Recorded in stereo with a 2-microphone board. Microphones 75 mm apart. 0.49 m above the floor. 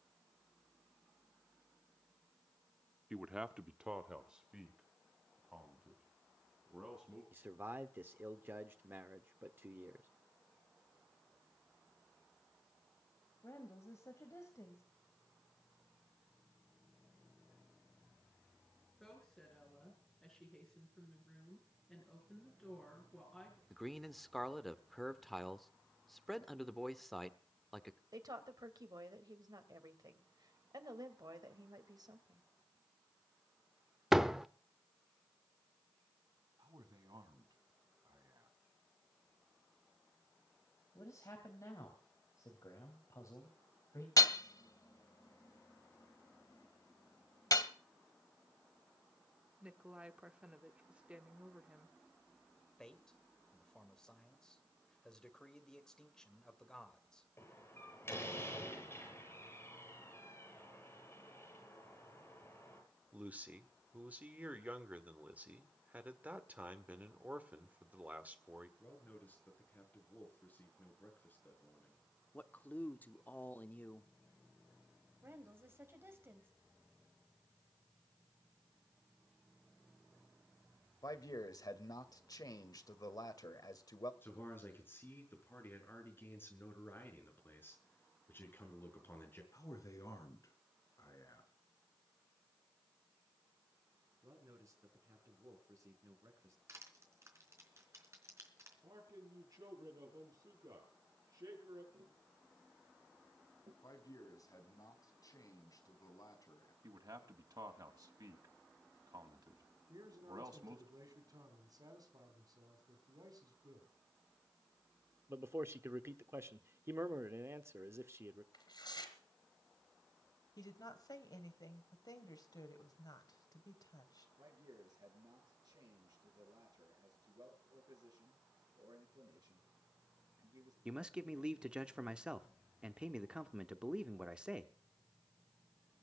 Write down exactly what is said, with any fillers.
He would have to be taught how to speak Talmudic, or else move. He survived this ill-judged marriage but two years. Randall's is such a distance. Go, said Ella, as she hastened from the room and opened the door while I... The green and scarlet of curved tiles spread under the boy's sight like a... They taught the perky boy that he was not everything, and the limp boy that he might be something. How were they armed? I asked. What has happened now? Said Graham, puzzled. Read. Nikolai Parfenovich was standing over him. Fate, in the form of science, has decreed the extinction of the gods. Lucy, who was a year younger than Lizzie, had at that time been an orphan for the last four years. Rob noticed that the captive wolf received no breakfast that morning. What clue to all in you? Randall's is such a distance. Five years had not changed the latter as to what... So far as I could see, the party had already gained some notoriety in the place, which had come to look upon the... How were they armed? I asked. Rob noticed that the captive wolf received no breakfast. Hearken, you children of Umsuka. Shaker at the... Five years had not changed the latter. He would have to be taught how to speak, commented. Years or else most... the glacier tongue and satisfied themselves that twice as good. But before she could repeat the question, he murmured an answer as if she had... He did not say anything, but they understood it was not to be touched. Five years had not changed the latter as to wealth or position or inclination. And he was... You must give me leave to judge for myself, and pay me the compliment of believing what I say.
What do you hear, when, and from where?
3.1 s a man speaking: 10° right (ahead or behind), 0.7 m
7.3 s a man speaking: 25° right (ahead or behind), 1.0 m
13.4 s a woman speaking: 40° left (ahead or behind), 2 m
19.0 s a woman speaking: 5° left (ahead or behind), 6 m
23.7 s a man speaking: centre (ahead or behind), 1.0 m
28.1 s a woman speaking: 60° right (ahead or behind), 2.5 m
34.1 s a door slam: 5° right (ahead or behind), 0.7 m
36.6 s a man speaking: 65° right (ahead or behind), 3.5 m
41.0 s a man speaking: 45° left (ahead or behind), 3 m
44.2 s hammering: 55° left (ahead or behind), 1.4 m
49.6 s a woman speaking: 15° right (ahead or behind), 1.0 m
52.8 s a man speaking: 5° left (ahead or behind), 2.5 m
57.4 s a door slam: 30° left (ahead or behind), 8.5 m
63.1 s a man speaking: 20° right (ahead or behind), 1.7 m
68.8 s a man speaking: 20° left (ahead or behind), 6.5 m
72.3 s a man speaking: 25° left (ahead or behind), 0.9 m
75.2 s a woman speaking: 35° right (ahead or behind), 3 m
81.0 s a man speaking: 55° left (ahead or behind), 1.7 m
84.2 s a man speaking: 30° left (ahead or behind), 5.5 m
89.5 s a man speaking: 45° left (ahead or behind), 5 m
94.2 s a man speaking: 45° right (ahead or behind), 4.5 m
96.7 s crushing: 40° right (ahead or behind), 3.5 m
98.8 s a man speaking: 60° right (ahead or behind), 6 m
101.9 s tapping: 80° right, 3.5 m
103.8 s a man speaking: 50° left (ahead or behind), 4.5 m
106.8 s a man speaking: 60° right (ahead or behind), 2.5 m
109.9 s a man speaking: 55° right (ahead or behind), 3.5 m
115.3 s a man speaking: 35° right (ahead or behind), 1.1 m
118.5 s tearing paper: 75° left (ahead or behind), 3.5 m
120.6 s a woman speaking: 60° left (ahead or behind), 3 m
124.4 s a man speaking: 65° right (ahead or behind), 7 m
130.8 s a man speaking: 15° right (ahead or behind), 0.9 m